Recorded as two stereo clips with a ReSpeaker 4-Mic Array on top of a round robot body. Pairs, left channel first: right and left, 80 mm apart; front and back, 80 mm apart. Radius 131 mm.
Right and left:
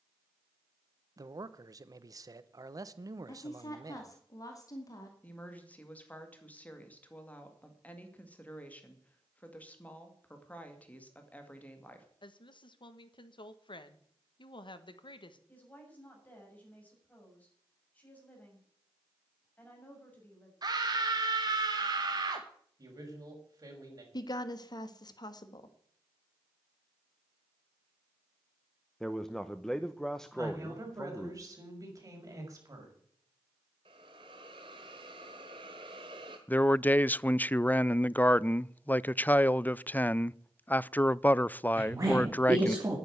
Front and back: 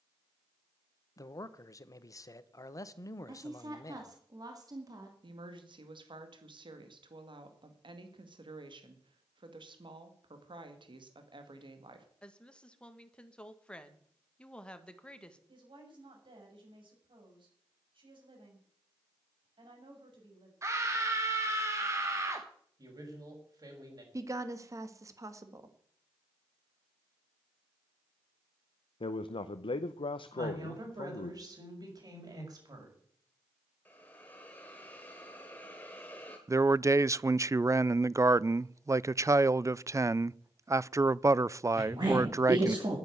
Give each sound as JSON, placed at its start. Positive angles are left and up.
{"t": 1.2, "sound": "a man speaking", "azimuth_deg": 45, "distance_m": 1.1}
{"t": 3.3, "sound": "a woman speaking", "azimuth_deg": -140, "distance_m": 2.5}
{"t": 5.2, "sound": "a woman speaking", "azimuth_deg": -165, "distance_m": 2.0}
{"t": 12.2, "sound": "a woman speaking", "azimuth_deg": -80, "distance_m": 1.8}
{"t": 15.5, "sound": "a woman speaking", "azimuth_deg": -160, "distance_m": 7.0}
{"t": 20.6, "sound": "a scream", "azimuth_deg": 125, "distance_m": 1.5}
{"t": 22.8, "sound": "a man speaking", "azimuth_deg": 135, "distance_m": 6.0}
{"t": 24.1, "sound": "a woman speaking", "azimuth_deg": -130, "distance_m": 1.7}
{"t": 29.0, "sound": "a man speaking", "azimuth_deg": -5, "distance_m": 0.8}
{"t": 30.3, "sound": "a woman speaking", "azimuth_deg": 140, "distance_m": 6.5}
{"t": 33.9, "sound": "a hiss", "azimuth_deg": 70, "distance_m": 1.0}
{"t": 36.5, "sound": "a man speaking", "azimuth_deg": -150, "distance_m": 0.5}
{"t": 41.8, "sound": "a woman speaking", "azimuth_deg": 140, "distance_m": 3.5}